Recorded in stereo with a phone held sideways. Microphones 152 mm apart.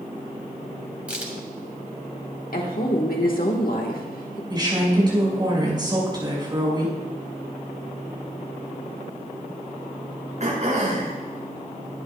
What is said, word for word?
At home, in his own life, he shrank into a corner and sulked there for a week.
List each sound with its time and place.
1.1 s a crack: 10° right (ahead or behind), 2.5 m
2.5 s a woman speaking: 70° left (ahead or behind), 1.4 m
4.5 s a woman speaking: 30° right (ahead or behind), 5.5 m
10.4 s throat clearing: 50° right (ahead or behind), 6 m